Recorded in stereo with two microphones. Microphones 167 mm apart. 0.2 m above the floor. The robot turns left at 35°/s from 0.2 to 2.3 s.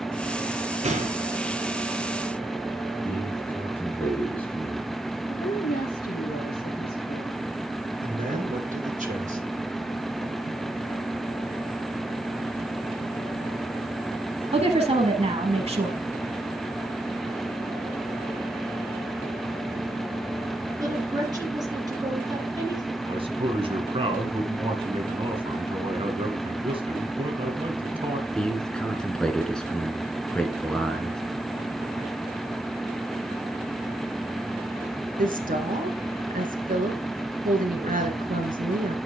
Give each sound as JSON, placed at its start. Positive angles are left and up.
{"t": 0.8, "sound": "a gunshot", "side_deg": -45, "distance_m": 1.6}
{"t": 3.0, "sound": "a man speaking", "side_deg": 10, "distance_m": 4.0}
{"t": 5.3, "sound": "a woman speaking", "side_deg": 70, "distance_m": 4.0}
{"t": 8.0, "sound": "a man speaking", "side_deg": -50, "distance_m": 3.0}
{"t": 14.5, "sound": "a woman speaking", "side_deg": -40, "distance_m": 1.2}
{"t": 20.8, "sound": "a woman speaking", "side_deg": -25, "distance_m": 5.0}
{"t": 23.1, "sound": "a man speaking", "side_deg": -35, "distance_m": 2.0}
{"t": 28.4, "sound": "a man speaking", "side_deg": 5, "distance_m": 1.8}
{"t": 35.2, "sound": "a woman speaking", "side_deg": -55, "distance_m": 2.0}